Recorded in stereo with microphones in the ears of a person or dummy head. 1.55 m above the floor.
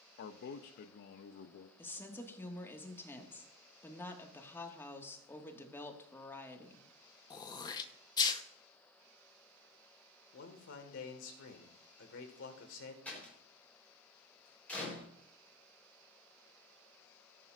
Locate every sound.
0.2 s a man speaking: 55° left (ahead or behind), 0.7 m
1.8 s a woman speaking: 10° left (ahead or behind), 1.6 m
7.3 s throat clearing: 25° left (ahead or behind), 0.8 m
10.3 s a man speaking: 65° left (ahead or behind), 1.6 m
13.1 s a door slam: 5° left (ahead or behind), 3.5 m